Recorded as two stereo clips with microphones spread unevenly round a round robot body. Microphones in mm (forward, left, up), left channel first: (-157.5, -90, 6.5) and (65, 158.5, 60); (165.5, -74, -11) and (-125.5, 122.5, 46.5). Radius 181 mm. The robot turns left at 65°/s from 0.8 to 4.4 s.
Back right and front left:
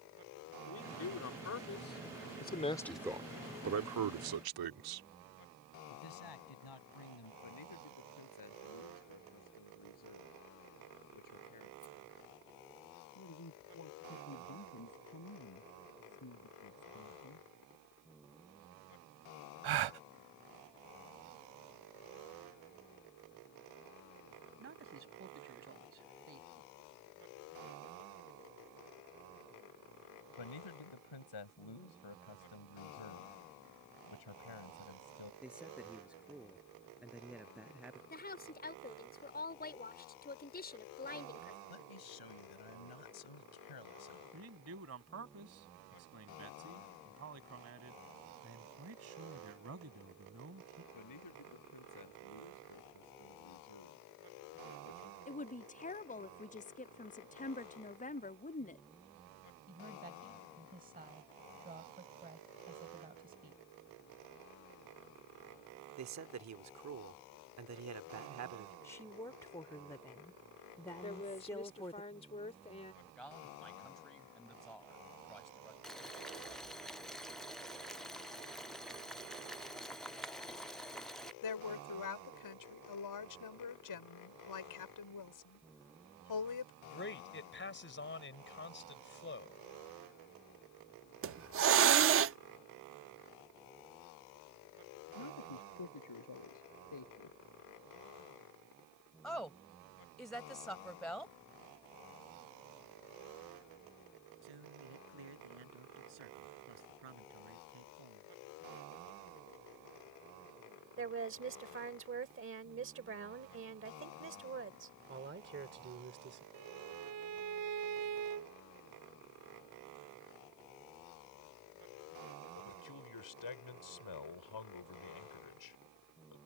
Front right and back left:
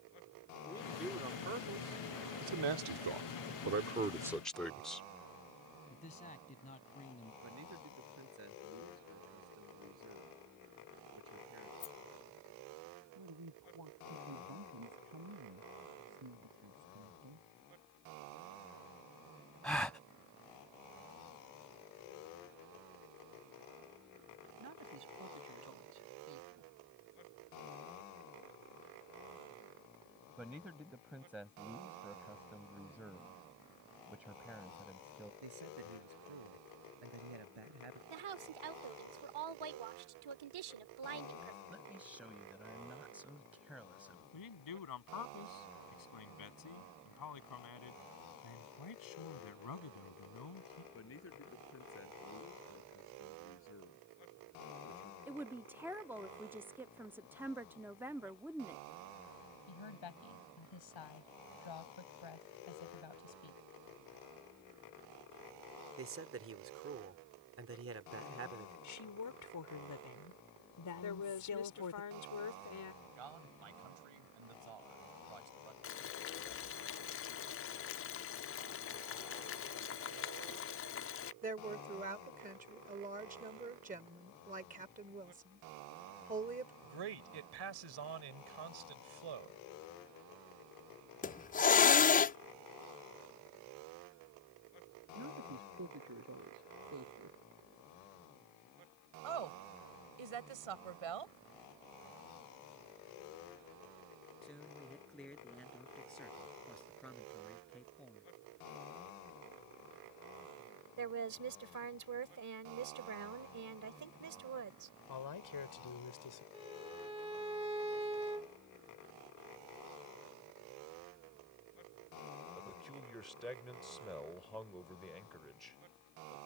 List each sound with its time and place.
0.7 s a man speaking: 105° right; by 2.3 s 155° left
2.4 s a man speaking: straight behind; by 5.1 s 50° left
5.9 s a man speaking: 105° right
7.4 s a man speaking: 160° right
11.8 s a rattle: 40° right
13.2 s a woman speaking: 175° right
19.6 s a gasp: 55° left
24.6 s a man speaking: 105° left
30.4 s a man speaking: 125° right
35.4 s a man speaking: 135° left
38.1 s a woman speaking: 170° left
41.7 s a man speaking: 125° right
44.3 s a man speaking: 5° right
50.9 s a man speaking: 90° right
55.3 s a woman speaking: 120° right
59.7 s a woman speaking: 20° right
66.0 s a man speaking: 90° left
68.8 s a woman speaking: 55° right
71.0 s a woman speaking: 65° right
73.0 s a man speaking: 145° left
75.8 s boiling: 55° right
81.4 s a woman speaking: 140° right
86.8 s a man speaking: 175° left
91.2 s a hiss: 5° left
95.2 s a man speaking: 160° right
99.2 s a woman speaking: 145° left
104.4 s a man speaking: 55° left
111.0 s a woman speaking: 105° left
115.1 s a man speaking: 15° right
116.5 s a violin: 70° left
122.6 s a man speaking: 120° right